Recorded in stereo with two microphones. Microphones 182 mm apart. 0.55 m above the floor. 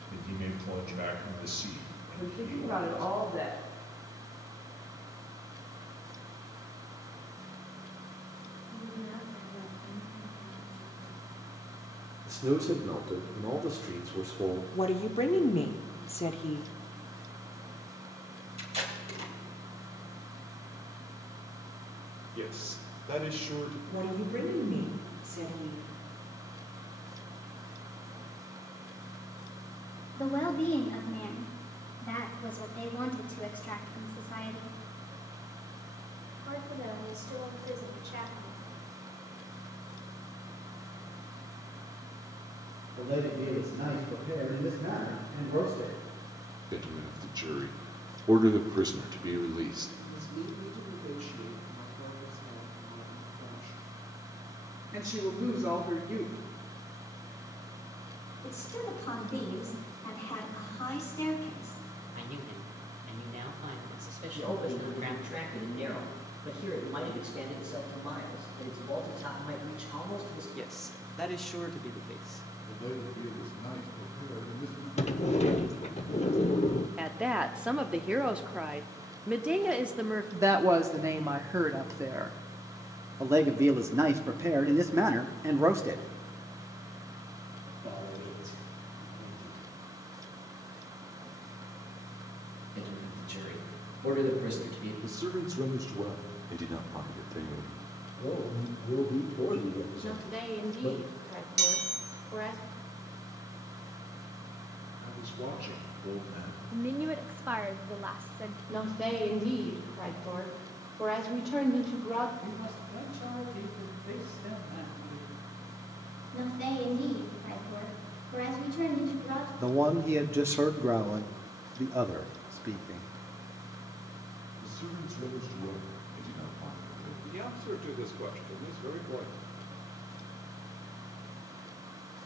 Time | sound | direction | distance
0.1 | a man speaking | 60° right (ahead or behind) | 3 m
2.0 | a woman speaking | 15° right (ahead or behind) | 4 m
8.7 | a woman speaking | 10° left (ahead or behind) | 4 m
12.3 | a man speaking | 20° right (ahead or behind) | 1.2 m
14.7 | a woman speaking | 35° left (ahead or behind) | 0.9 m
18.6 | tape being pulled | 35° right (ahead or behind) | 2.5 m
22.4 | a man speaking | 30° right (ahead or behind) | 1.8 m
23.9 | a woman speaking | 70° right (ahead or behind) | 6 m
30.2 | a woman speaking | 10° left (ahead or behind) | 2.5 m
36.4 | a woman speaking | 65° right (ahead or behind) | 2.5 m
43.0 | a man speaking | 65° right (ahead or behind) | 4.5 m
46.7 | a man speaking | 25° right (ahead or behind) | 1.2 m
50.0 | a woman speaking | 40° right (ahead or behind) | 6 m
54.9 | a woman speaking | 25° right (ahead or behind) | 6 m
58.4 | a woman speaking | 15° left (ahead or behind) | 4 m
62.1 | a man speaking | 45° right (ahead or behind) | 2.5 m
64.3 | a man speaking | 10° right (ahead or behind) | 5 m
70.5 | a man speaking | centre (ahead or behind) | 1.2 m
72.7 | a man speaking | 25° left (ahead or behind) | 3 m
75.0 | a sliding door | 40° left (ahead or behind) | 0.7 m
77.0 | a woman speaking | 5° right (ahead or behind) | 0.8 m
80.3 | a woman speaking | 15° right (ahead or behind) | 0.8 m
83.2 | a man speaking | 15° right (ahead or behind) | 0.8 m
87.8 | a man speaking | 45° right (ahead or behind) | 7 m
92.8 | a man speaking | 70° right (ahead or behind) | 5 m
95.0 | a man speaking | 20° right (ahead or behind) | 1.5 m
98.2 | a man speaking | 30° left (ahead or behind) | 2.5 m
100.0 | a woman speaking | 5° right (ahead or behind) | 2.5 m
101.6 | a chime | 75° right (ahead or behind) | 2 m
105.0 | a man speaking | 80° right | 5.5 m
106.7 | a woman speaking | 10° right (ahead or behind) | 0.6 m
108.7 | a woman speaking | centre (ahead or behind) | 1.9 m
112.4 | a man speaking | 70° right (ahead or behind) | 5 m
116.3 | a woman speaking | 70° right (ahead or behind) | 5.5 m
119.6 | a man speaking | 15° right (ahead or behind) | 0.8 m
124.6 | a man speaking | 20° right (ahead or behind) | 3.5 m
127.2 | a man speaking | 50° right (ahead or behind) | 1.8 m